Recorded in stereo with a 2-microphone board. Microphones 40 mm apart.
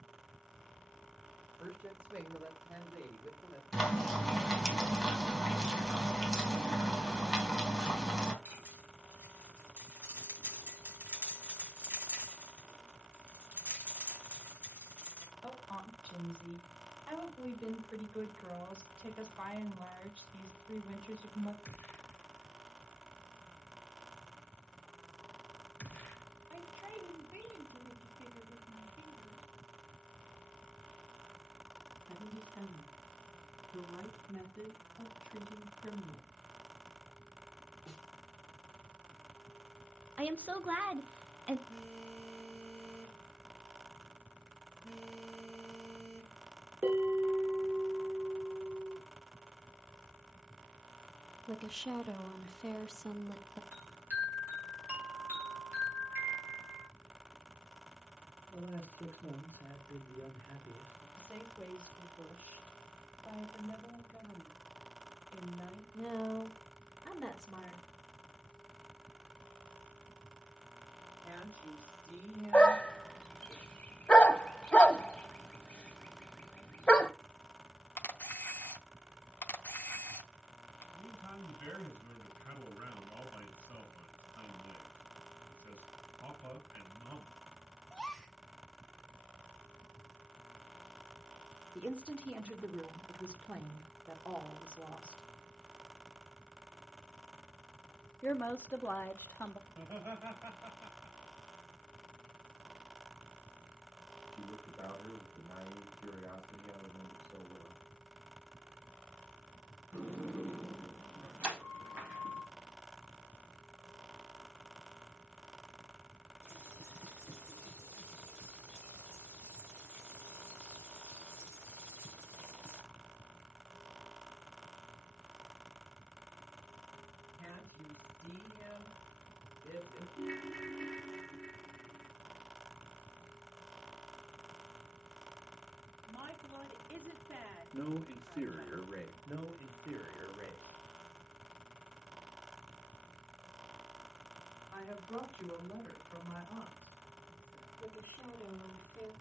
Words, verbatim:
First jet swing the left-hand lady with the left hand. Oh, Aunt Jimsy, I hope we've been pretty good girls. Take us by and large these three winters of month. The right method of treating criminals. I am so glad. And like a shadow on a fair sunlit place. The last six months have been the unhappiest. Safe ways to push. By a benevolent government. In night? No, I'm not smart. Can't you see him? Meantime, the bear has learned to paddle around all by itself on its hind legs. It says Papa and Mama. The instant he entered the room, it was plain that all was lost. You're most obliged, humble. She looked about her with the naive curiosity I remembered so well. Can't you see him? If, if my blood isn't sad. No inferior race. No inferior race. I have brought you a letter from my aunt. Like a shadow on a fair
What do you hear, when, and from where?
1.6 s a woman speaking: 35° right (ahead or behind), 1.3 m; by 3.6 s 10° right (ahead or behind), 2.5 m
3.7 s frying: centre (ahead or behind), 2.5 m
8.4 s cutlery clinking: 45° right (ahead or behind), 2.5 m
15.4 s a woman speaking: 25° right (ahead or behind), 2 m
21.6 s a gunshot: 45° left (ahead or behind), 0.8 m
26.5 s a man speaking: 50° right (ahead or behind), 1.8 m
32.1 s a woman speaking: 25° right (ahead or behind), 4 m
37.9 s a snare drum: 5° left (ahead or behind), 1.5 m
40.2 s a woman speaking: 30° right (ahead or behind), 0.6 m
41.7 s a phone buzzing: 25° right (ahead or behind), 3 m
46.8 s a bell: 50° right (ahead or behind), 2 m
51.5 s a woman speaking: 15° right (ahead or behind), 0.6 m
53.7 s a chime: 40° right (ahead or behind), 3.5 m
58.5 s a man speaking: 60° right (ahead or behind), 2 m
61.2 s a woman speaking: 25° right (ahead or behind), 2 m
65.9 s a woman speaking: 20° left (ahead or behind), 1.5 m
71.2 s a woman speaking: 30° right (ahead or behind), 3 m
72.5 s a dog barking: 30° left (ahead or behind), 0.9 m
78.0 s a camera shutter: 70° left (ahead or behind), 0.6 m
80.9 s a man speaking: 45° right (ahead or behind), 6.5 m
87.9 s a gasp: 15° left (ahead or behind), 1.2 m
91.8 s a woman speaking: 25° right (ahead or behind), 1.4 m
98.2 s a woman speaking: 50° left (ahead or behind), 0.7 m
99.7 s laughter: 50° right (ahead or behind), 3.5 m
104.3 s a man speaking: 45° right (ahead or behind), 4.5 m
109.9 s a sliding door: 55° right (ahead or behind), 5 m
111.4 s breaking glass: 25° right (ahead or behind), 3.5 m
116.4 s a bird: 60° right (ahead or behind), 4 m
127.4 s a woman speaking: 40° right (ahead or behind), 6 m
130.2 s a ringtone: 20° left (ahead or behind), 1.0 m
136.1 s a woman speaking: 50° right (ahead or behind), 1.4 m
137.7 s a man speaking: 5° left (ahead or behind), 1.1 m
139.2 s a man speaking: 50° right (ahead or behind), 1.2 m
144.7 s a woman speaking: 45° right (ahead or behind), 5 m
147.8 s a woman speaking: 55° right (ahead or behind), 6.5 m